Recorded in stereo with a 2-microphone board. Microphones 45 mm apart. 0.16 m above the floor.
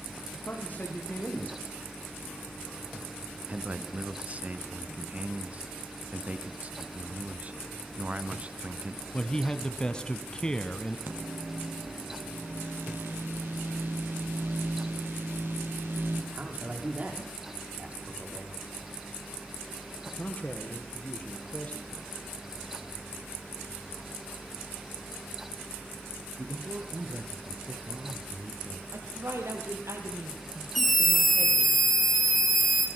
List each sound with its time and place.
0.4 s a man speaking: 40° left (ahead or behind), 8 m
3.5 s a man speaking: 30° right (ahead or behind), 1.5 m
9.1 s a man speaking: 20° left (ahead or behind), 1.2 m
11.1 s a microwave: 50° right (ahead or behind), 5 m
16.3 s a man speaking: 30° right (ahead or behind), 7 m
20.1 s a man speaking: 30° left (ahead or behind), 4 m
26.4 s a man speaking: 70° right (ahead or behind), 3 m
28.9 s a woman speaking: 65° right (ahead or behind), 5 m
30.8 s a scream: 5° left (ahead or behind), 5.5 m